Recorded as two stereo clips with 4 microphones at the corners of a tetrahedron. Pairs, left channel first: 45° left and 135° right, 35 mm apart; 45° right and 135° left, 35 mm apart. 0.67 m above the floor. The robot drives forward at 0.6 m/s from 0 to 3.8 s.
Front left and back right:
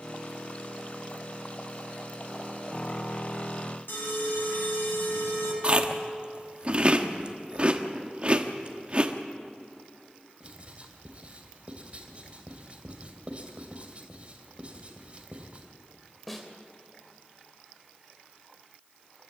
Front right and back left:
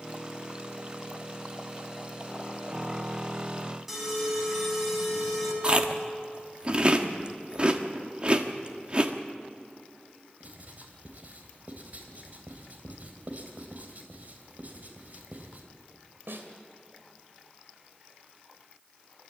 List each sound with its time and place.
3.9 s an alarm: 50° left, 4 m
5.6 s chewing: straight behind, 1.3 m
10.4 s writing: 175° left, 3 m
16.3 s a snare drum: 130° left, 2.5 m